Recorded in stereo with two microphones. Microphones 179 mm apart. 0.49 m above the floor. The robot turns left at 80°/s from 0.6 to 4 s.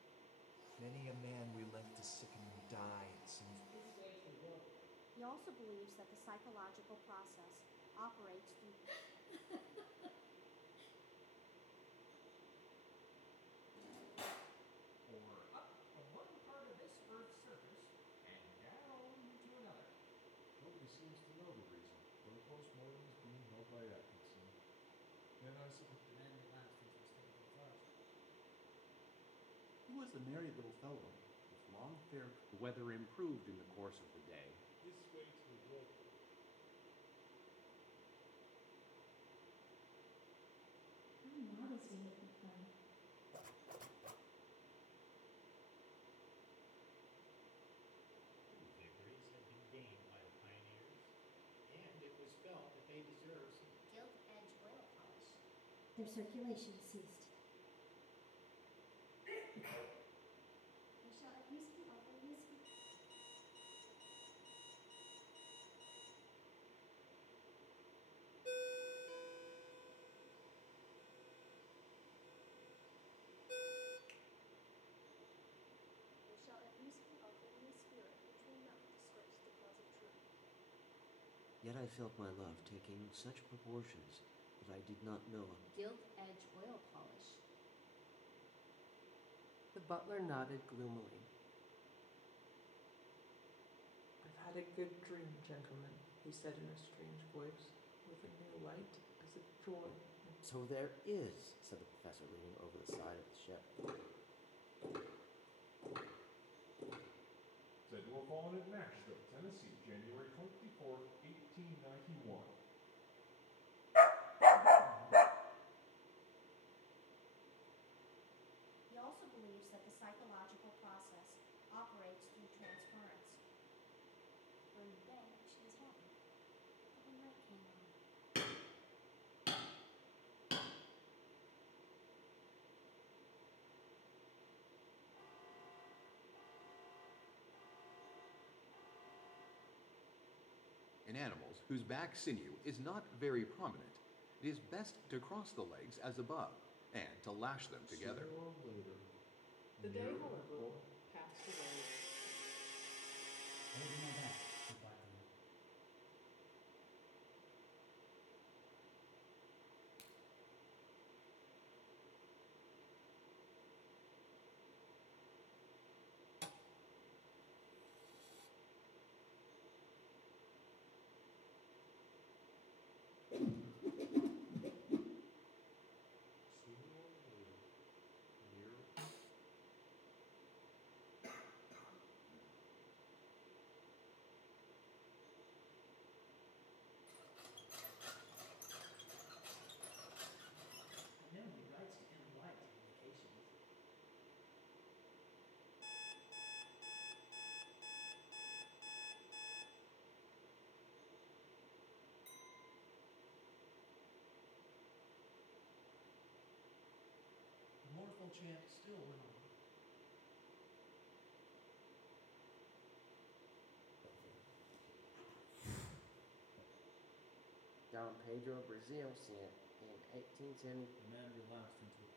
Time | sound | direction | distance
0.8 | a man speaking | 100° right | 1.2 m
3.7 | a man speaking | 85° left | 9.5 m
5.2 | a woman speaking | 20° right (ahead or behind) | 0.7 m
8.8 | a giggle | 35° left (ahead or behind) | 1.8 m
13.8 | a drawer | 35° left (ahead or behind) | 2.5 m
15.1 | a man speaking | 70° left (ahead or behind) | 3.5 m
20.6 | a man speaking | 30° left (ahead or behind) | 2.5 m
26.1 | a man speaking | 65° left (ahead or behind) | 3.5 m
29.9 | a man speaking | 25° right (ahead or behind) | 1.0 m
32.5 | a man speaking | 5° right (ahead or behind) | 0.7 m
34.8 | a man speaking | 45° left (ahead or behind) | 1.6 m
41.2 | a woman speaking | 35° left (ahead or behind) | 8.5 m
43.3 | a zipper | 50° right (ahead or behind) | 0.5 m
48.5 | a man speaking | 45° right (ahead or behind) | 1.4 m
53.8 | a woman speaking | centre (ahead or behind) | 3.5 m
56.0 | a woman speaking | 10° right (ahead or behind) | 3 m
59.2 | a sneeze | 75° left (ahead or behind) | 4.5 m
61.0 | a woman speaking | 30° right (ahead or behind) | 4.5 m
62.6 | an alarm clock | 45° left (ahead or behind) | 4.5 m
68.5 | a ringtone | 50° right (ahead or behind) | 1.0 m
74.1 | a finger snap | 5° right (ahead or behind) | 1.7 m
76.3 | a woman speaking | 15° right (ahead or behind) | 1.6 m
81.6 | a man speaking | centre (ahead or behind) | 0.7 m
85.7 | a woman speaking | 25° right (ahead or behind) | 1.0 m
89.8 | a woman speaking | 10° right (ahead or behind) | 0.8 m
94.2 | a woman speaking | 25° left (ahead or behind) | 1.5 m
100.4 | a man speaking | 30° left (ahead or behind) | 0.7 m
102.9 | tapping | 25° right (ahead or behind) | 5 m
107.9 | a man speaking | 15° right (ahead or behind) | 3 m
114.0 | a dog barking | 50° left (ahead or behind) | 0.6 m
118.9 | a woman speaking | 50° left (ahead or behind) | 2.5 m
122.6 | a piano | 55° left (ahead or behind) | 9 m
124.7 | a woman speaking | 35° left (ahead or behind) | 2.5 m
128.3 | hammering | 55° left (ahead or behind) | 3.5 m
135.1 | a buzzer | 50° left (ahead or behind) | 3.5 m
141.1 | a man speaking | 5° left (ahead or behind) | 0.7 m
147.9 | a man speaking | 35° left (ahead or behind) | 3.5 m
149.8 | a woman speaking | 50° left (ahead or behind) | 1.5 m
151.3 | a blender | 45° right (ahead or behind) | 0.9 m
153.7 | a man speaking | 55° left (ahead or behind) | 3 m
160.0 | a crack | 85° left | 2.5 m
166.4 | a thud | 75° right (ahead or behind) | 0.7 m
173.3 | a whoosh | 40° left (ahead or behind) | 1.7 m
176.5 | a man speaking | 25° left (ahead or behind) | 1.5 m
179.0 | a snare drum | 60° right (ahead or behind) | 0.7 m
181.2 | a cough | 85° left | 7.5 m
187.1 | cutlery clinking | 10° right (ahead or behind) | 1.5 m
191.2 | a man speaking | 70° left (ahead or behind) | 6 m
195.8 | an alarm clock | 20° left (ahead or behind) | 0.7 m
202.3 | a clink | 75° left (ahead or behind) | 6 m
207.8 | a man speaking | 55° left (ahead or behind) | 3.5 m
214.0 | a hiss | 40° left (ahead or behind) | 3 m
217.9 | a man speaking | 25° right (ahead or behind) | 1.0 m
221.0 | a man speaking | 50° right (ahead or behind) | 3 m